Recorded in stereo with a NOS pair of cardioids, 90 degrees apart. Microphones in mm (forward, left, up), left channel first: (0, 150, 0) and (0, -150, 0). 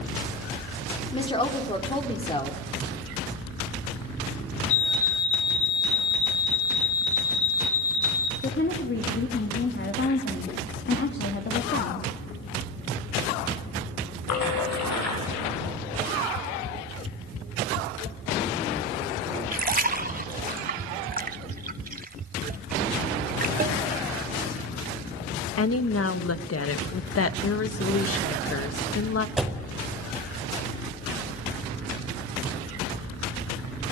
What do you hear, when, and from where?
1.1 s a woman speaking: 20° left, 4 m
4.7 s a fire alarm: 45° left, 6 m
8.4 s a woman speaking: 40° left, 3 m
14.3 s a splash: 70° left, 8.5 m
19.5 s a splash: 30° right, 1.4 m
25.6 s a woman speaking: 55° left, 1.5 m
29.4 s a door slam: straight ahead, 4 m